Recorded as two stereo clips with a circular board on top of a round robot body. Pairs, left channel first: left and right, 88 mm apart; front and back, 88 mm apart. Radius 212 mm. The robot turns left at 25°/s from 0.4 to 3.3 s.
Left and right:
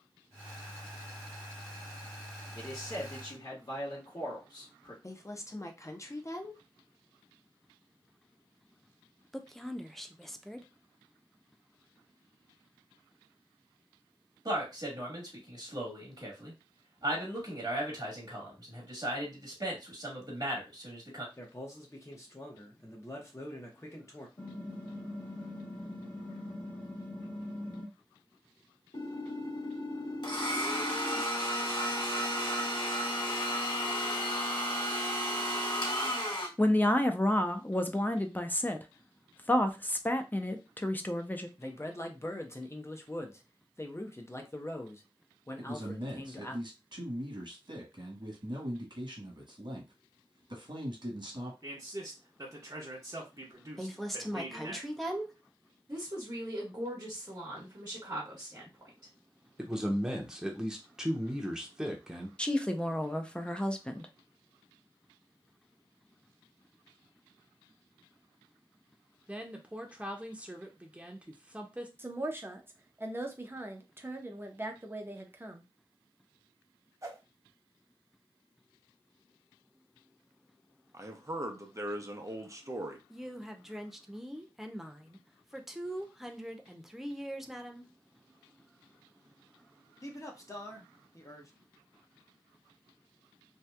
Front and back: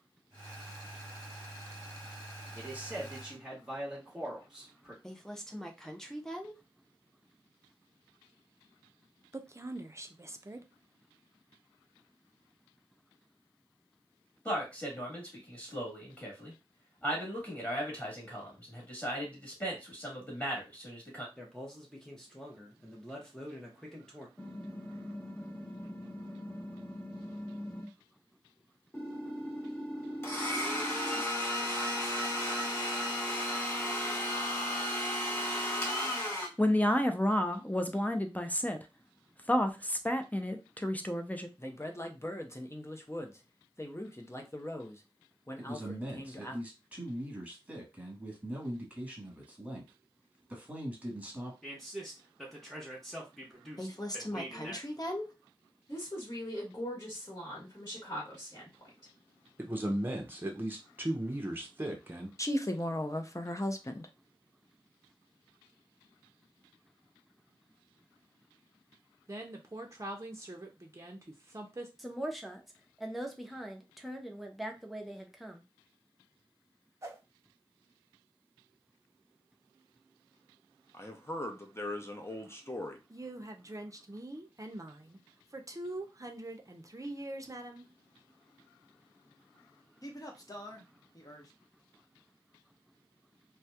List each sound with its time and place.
2.5 s a man speaking: 115° left, 1.2 m; by 4.9 s 100° left, 1.2 m
5.0 s a woman speaking: 80° left, 0.6 m
9.3 s a woman speaking: 175° left, 0.6 m
14.4 s a man speaking: 70° right, 1.4 m
21.4 s a man speaking: 80° left, 0.9 m
24.4 s typing on a keyboard: 75° left, 1.2 m
30.2 s a blender: 60° left, 1.7 m
36.6 s a woman speaking: 50° left, 0.6 m
41.6 s a man speaking: 45° left, 0.7 m
45.6 s a man speaking: 110° right, 1.3 m
51.6 s a man speaking: 85° right, 1.0 m
53.8 s a woman speaking: straight ahead, 0.8 m
55.9 s a woman speaking: 40° right, 1.2 m
59.6 s a man speaking: 165° right, 0.8 m
62.4 s a woman speaking: 20° left, 0.6 m
69.3 s a woman speaking: 155° right, 0.7 m
72.0 s a woman speaking: 95° right, 0.7 m
77.0 s a whoosh: 130° right, 0.9 m
80.9 s a man speaking: 50° right, 0.8 m
83.1 s a woman speaking: 175° right, 0.7 m
90.0 s a man speaking: 40° left, 1.0 m